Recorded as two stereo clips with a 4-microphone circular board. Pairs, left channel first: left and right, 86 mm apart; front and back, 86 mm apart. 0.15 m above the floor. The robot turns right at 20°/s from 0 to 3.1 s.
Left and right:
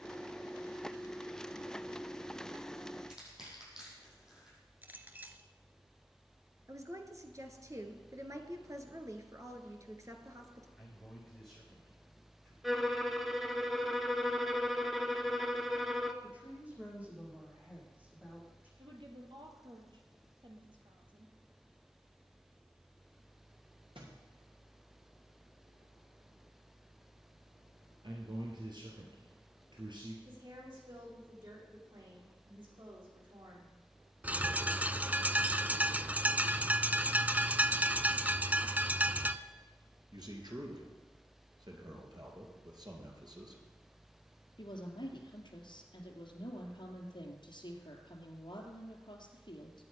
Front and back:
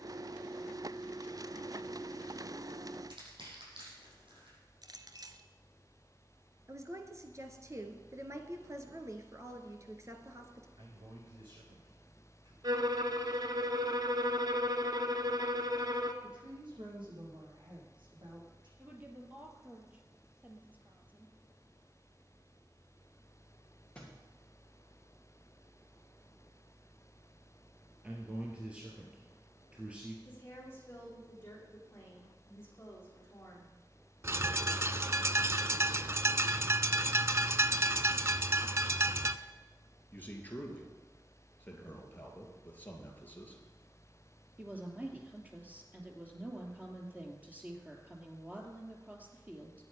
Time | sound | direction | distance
3.1 | crushing | 175° right | 6 m
4.8 | a clink | 155° right | 1.1 m
6.7 | a woman speaking | 135° right | 1.8 m
10.8 | a man speaking | 170° left | 8 m
12.6 | a violin | straight behind | 1.1 m
16.2 | a woman speaking | 165° right | 6.5 m
18.8 | a woman speaking | 110° right | 3 m
23.9 | a thud | 75° right | 4.5 m
28.0 | a man speaking | 105° right | 2.5 m
30.2 | a woman speaking | 65° right | 8 m
34.2 | a bird | 150° right | 0.5 m
40.1 | a man speaking | 65° right | 3.5 m
44.6 | a woman speaking | 110° left | 3 m